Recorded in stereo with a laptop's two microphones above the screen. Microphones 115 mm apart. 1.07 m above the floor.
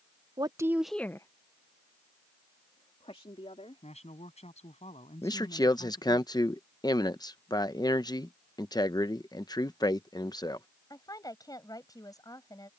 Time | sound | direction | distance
0.4 | a woman speaking | 40° right (ahead or behind) | ?
3.8 | a man speaking | 75° left (ahead or behind) | ?
5.2 | a man speaking | 35° left (ahead or behind) | ?
10.9 | a woman speaking | 35° left (ahead or behind) | ?